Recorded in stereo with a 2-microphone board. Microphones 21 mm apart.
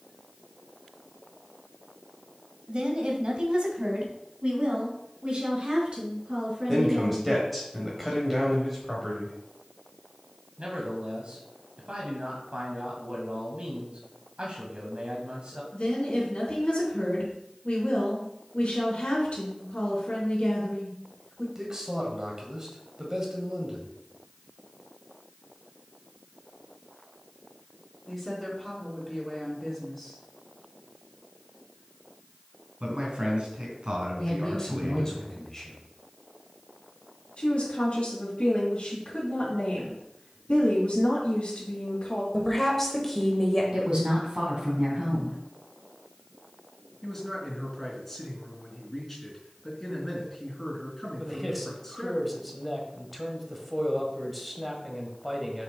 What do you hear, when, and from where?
2.7 s a woman speaking: 45° right (ahead or behind), 1.3 m
6.7 s a man speaking: 5° right (ahead or behind), 1.5 m
10.6 s a man speaking: 55° right (ahead or behind), 1.4 m
15.7 s a woman speaking: 55° left (ahead or behind), 3 m
21.6 s a man speaking: 30° right (ahead or behind), 1.8 m
28.1 s a woman speaking: 10° left (ahead or behind), 3.5 m
32.8 s a man speaking: 55° right (ahead or behind), 2.5 m
34.2 s a man speaking: 30° left (ahead or behind), 1.5 m
37.4 s a woman speaking: 55° left (ahead or behind), 2.5 m
42.3 s a woman speaking: 15° left (ahead or behind), 1.3 m
43.7 s a woman speaking: 50° right (ahead or behind), 2.5 m
47.0 s a man speaking: 15° left (ahead or behind), 4 m
51.2 s a man speaking: centre (ahead or behind), 1.2 m